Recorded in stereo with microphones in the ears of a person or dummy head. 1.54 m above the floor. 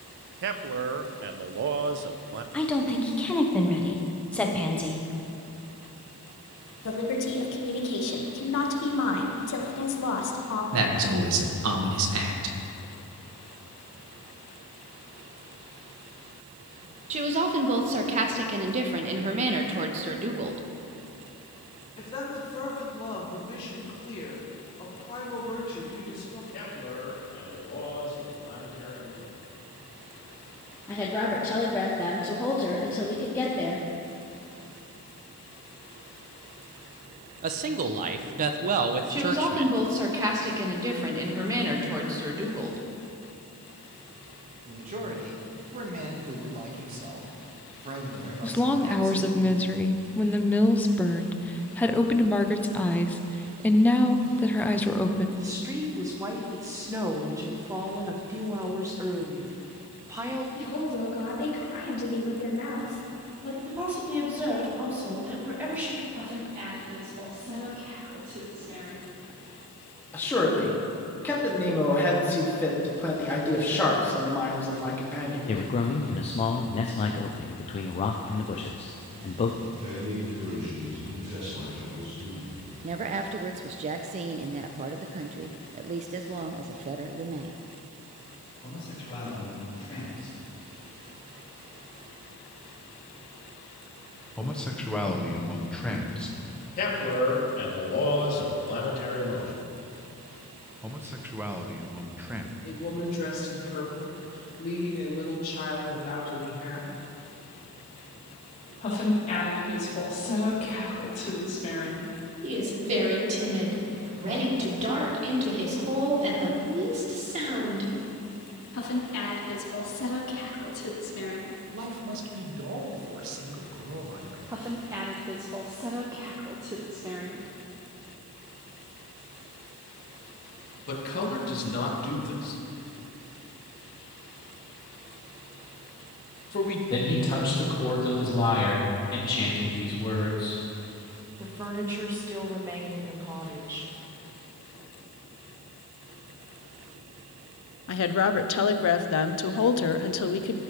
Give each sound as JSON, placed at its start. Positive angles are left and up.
{"t": 0.4, "sound": "a man speaking", "side_deg": -55, "distance_m": 0.8}
{"t": 2.5, "sound": "a woman speaking", "side_deg": 10, "distance_m": 1.2}
{"t": 6.8, "sound": "a woman speaking", "side_deg": 70, "distance_m": 1.8}
{"t": 10.7, "sound": "a man speaking", "side_deg": -75, "distance_m": 1.8}
{"t": 17.1, "sound": "a woman speaking", "side_deg": -35, "distance_m": 1.2}
{"t": 22.0, "sound": "a woman speaking", "side_deg": 25, "distance_m": 2.5}
{"t": 26.5, "sound": "a man speaking", "side_deg": 45, "distance_m": 4.0}
{"t": 30.9, "sound": "a woman speaking", "side_deg": 15, "distance_m": 1.3}
{"t": 37.4, "sound": "a man speaking", "side_deg": -35, "distance_m": 0.6}
{"t": 39.1, "sound": "a woman speaking", "side_deg": -15, "distance_m": 1.7}
{"t": 44.6, "sound": "a man speaking", "side_deg": -40, "distance_m": 1.7}
{"t": 48.4, "sound": "a woman speaking", "side_deg": 10, "distance_m": 0.7}
{"t": 55.4, "sound": "a woman speaking", "side_deg": -15, "distance_m": 1.1}
{"t": 60.5, "sound": "a woman speaking", "side_deg": 55, "distance_m": 2.5}
{"t": 63.6, "sound": "a woman speaking", "side_deg": -10, "distance_m": 3.5}
{"t": 66.1, "sound": "a woman speaking", "side_deg": -50, "distance_m": 3.0}
{"t": 70.1, "sound": "a man speaking", "side_deg": 10, "distance_m": 2.5}
{"t": 75.5, "sound": "a man speaking", "side_deg": 35, "distance_m": 0.6}
{"t": 79.6, "sound": "a man speaking", "side_deg": -35, "distance_m": 3.0}
{"t": 82.8, "sound": "a woman speaking", "side_deg": -35, "distance_m": 0.5}
{"t": 88.6, "sound": "a man speaking", "side_deg": 30, "distance_m": 4.5}
{"t": 94.4, "sound": "a man speaking", "side_deg": 5, "distance_m": 1.2}
{"t": 96.8, "sound": "a man speaking", "side_deg": 50, "distance_m": 3.0}
{"t": 100.8, "sound": "a man speaking", "side_deg": -10, "distance_m": 0.9}
{"t": 102.6, "sound": "a woman speaking", "side_deg": 50, "distance_m": 2.5}
{"t": 108.8, "sound": "a woman speaking", "side_deg": 35, "distance_m": 3.5}
{"t": 112.4, "sound": "a woman speaking", "side_deg": -40, "distance_m": 3.0}
{"t": 118.7, "sound": "a woman speaking", "side_deg": 75, "distance_m": 4.0}
{"t": 121.7, "sound": "a man speaking", "side_deg": -70, "distance_m": 1.8}
{"t": 124.5, "sound": "a woman speaking", "side_deg": -15, "distance_m": 1.1}
{"t": 130.9, "sound": "a man speaking", "side_deg": 50, "distance_m": 2.0}
{"t": 136.9, "sound": "a man speaking", "side_deg": 25, "distance_m": 2.5}
{"t": 141.4, "sound": "a woman speaking", "side_deg": -15, "distance_m": 1.8}
{"t": 147.9, "sound": "a woman speaking", "side_deg": 70, "distance_m": 0.8}